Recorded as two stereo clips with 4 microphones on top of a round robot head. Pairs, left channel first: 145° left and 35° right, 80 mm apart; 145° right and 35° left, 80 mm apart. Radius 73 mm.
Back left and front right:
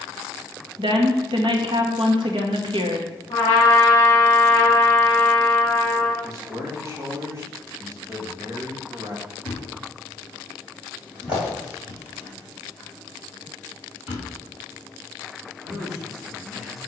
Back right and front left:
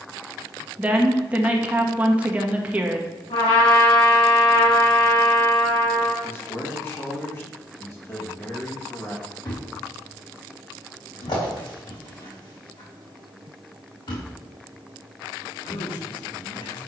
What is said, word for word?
Then the nightcap once again appeared. The square shoulders and stood very erect.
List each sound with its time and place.
0.8 s a woman speaking: 35° right, 1.3 m
3.3 s a trumpet: 160° right, 3 m
6.2 s a man speaking: 85° right, 2 m
9.4 s a thud: 110° right, 3.5 m
15.6 s a man speaking: 125° right, 2.5 m